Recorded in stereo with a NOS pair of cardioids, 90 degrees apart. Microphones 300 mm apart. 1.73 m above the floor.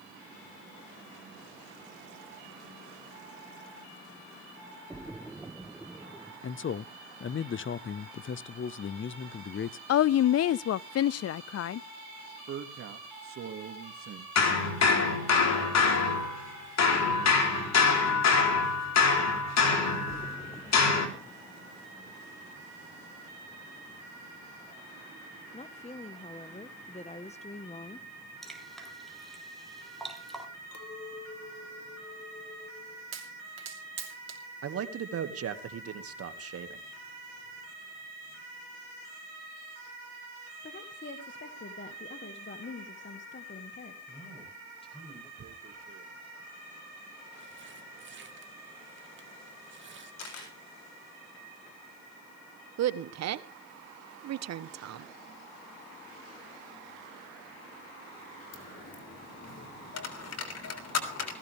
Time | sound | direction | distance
4.9 | a splash | 5° right | 1.8 m
6.4 | a man speaking | 40° left | 0.7 m
9.9 | a woman speaking | 55° left | 0.5 m
12.5 | a man speaking | 50° right | 2 m
14.3 | hammering | 60° left | 4.5 m
20.1 | a splash | 20° left | 0.6 m
25.5 | a woman speaking | 20° left | 1.4 m
28.4 | dripping | straight ahead | 5 m
30.7 | a clink | 55° left | 2.5 m
33.1 | a pop | 45° right | 4 m
34.6 | a man speaking | 50° right | 2 m
40.6 | a woman speaking | 40° left | 2 m
44.1 | a man speaking | 20° left | 10 m
45.4 | tearing paper | 40° right | 2 m
50.2 | a camera shutter | 70° left | 8 m
52.8 | a woman speaking | 60° right | 1.5 m
58.5 | a dropped coin | 60° left | 3.5 m